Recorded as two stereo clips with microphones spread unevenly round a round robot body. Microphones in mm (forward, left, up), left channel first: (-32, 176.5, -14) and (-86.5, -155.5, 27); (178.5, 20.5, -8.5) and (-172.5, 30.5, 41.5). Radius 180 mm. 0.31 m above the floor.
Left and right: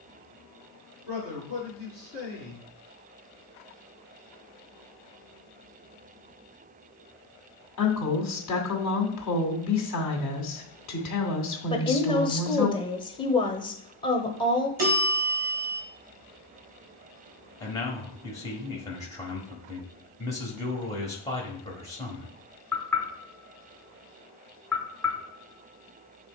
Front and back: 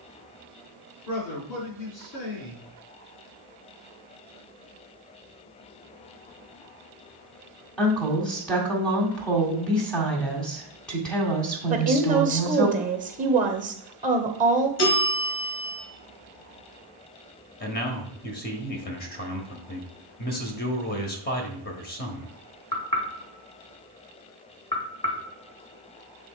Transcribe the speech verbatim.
Brother, what are you saying? Uncle stuck a long pole beside us to tell us when but the storm was over. But in those school days, he was, of all... And now, you see, he finished triumphantly, Missus Gilroy is fighting for her son.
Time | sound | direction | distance
1.1 | a man speaking | 25° right | 4 m
7.8 | a woman speaking | 80° left | 2 m
11.7 | a woman speaking | 120° left | 1.1 m
14.8 | a bell | 35° right | 1.7 m
17.6 | a man speaking | 15° left | 1.2 m
22.7 | knocking | 20° left | 1.2 m